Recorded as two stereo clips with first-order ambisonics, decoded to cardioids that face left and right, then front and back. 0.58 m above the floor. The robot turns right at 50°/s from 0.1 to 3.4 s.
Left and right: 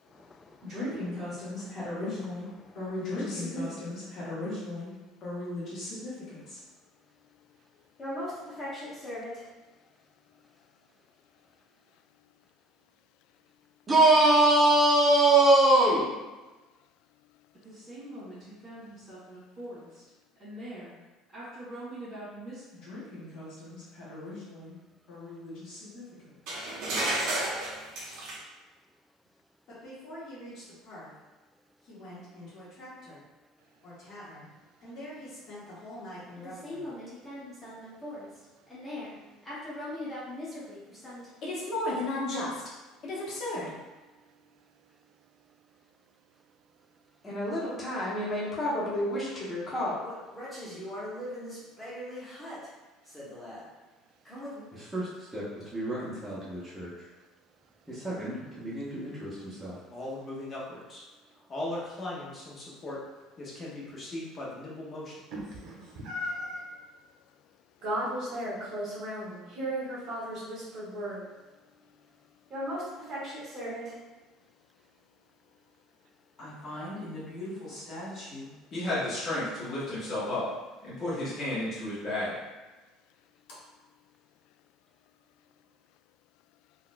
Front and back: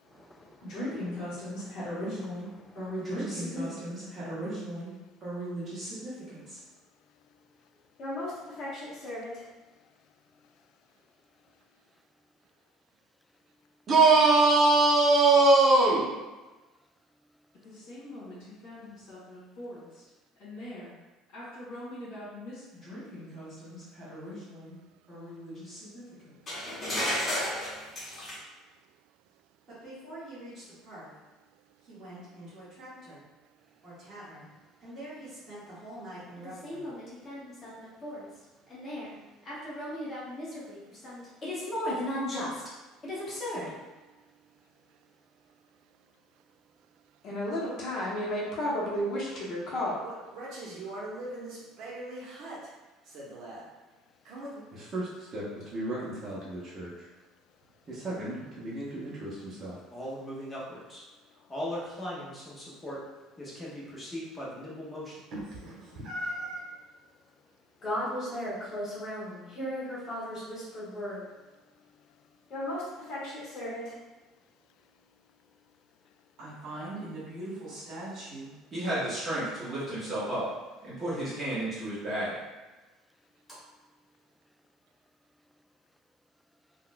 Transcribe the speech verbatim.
Drinking customs had originally a religious customs had originally a religious significance. Your most affectionate servant. Goal! At the same moment he found himself in a forest, and there, after roaming about amidst drinking customs had originally a religious significance. But before he reached the park, he went into a traktor, or tavern, and there he spent the whole night in revelry. At the same moment he found himself in a forest, and there, after roaming about miserably for some time. It is more than unjust. It is absurd. In a little time you may probably wish to recall. What wretches you are to live in this beggarly hut, said the lad. Come with me. His first step is to be reconciled to the church. His second, to begin to interest himself. All are moving upwards. All are climbing some support, as can be perceived by the nimble motion. God was there, close around them, hearing her father's whispered word. Your most affectionate servant. I find in the beautiful statue. He had the strength to lift himself up and put his hand into his bag.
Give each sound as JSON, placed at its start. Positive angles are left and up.
{"t": 0.6, "sound": "a woman speaking", "azimuth_deg": -35, "distance_m": 1.4}
{"t": 3.0, "sound": "a woman speaking", "azimuth_deg": 100, "distance_m": 1.2}
{"t": 8.0, "sound": "a woman speaking", "azimuth_deg": 25, "distance_m": 0.8}
{"t": 13.9, "sound": "a shout", "azimuth_deg": -145, "distance_m": 0.6}
{"t": 17.5, "sound": "a woman speaking", "azimuth_deg": -10, "distance_m": 1.5}
{"t": 22.7, "sound": "a woman speaking", "azimuth_deg": 80, "distance_m": 1.4}
{"t": 26.5, "sound": "cutlery clinking", "azimuth_deg": -65, "distance_m": 0.8}
{"t": 29.7, "sound": "a woman speaking", "azimuth_deg": 105, "distance_m": 1.3}
{"t": 36.4, "sound": "a woman speaking", "azimuth_deg": 15, "distance_m": 0.7}
{"t": 41.4, "sound": "a woman speaking", "azimuth_deg": 60, "distance_m": 0.7}
{"t": 47.2, "sound": "a woman speaking", "azimuth_deg": 20, "distance_m": 0.8}
{"t": 50.0, "sound": "a man speaking", "azimuth_deg": 175, "distance_m": 0.9}
{"t": 54.7, "sound": "a man speaking", "azimuth_deg": -165, "distance_m": 0.6}
{"t": 59.9, "sound": "a man speaking", "azimuth_deg": 60, "distance_m": 0.6}
{"t": 65.3, "sound": "a cat meowing", "azimuth_deg": -130, "distance_m": 0.6}
{"t": 67.8, "sound": "a woman speaking", "azimuth_deg": -50, "distance_m": 1.5}
{"t": 72.5, "sound": "a woman speaking", "azimuth_deg": -30, "distance_m": 1.6}
{"t": 76.4, "sound": "a woman speaking", "azimuth_deg": 150, "distance_m": 1.9}
{"t": 78.7, "sound": "a man speaking", "azimuth_deg": 125, "distance_m": 0.9}
{"t": 83.5, "sound": "a splash", "azimuth_deg": 85, "distance_m": 1.2}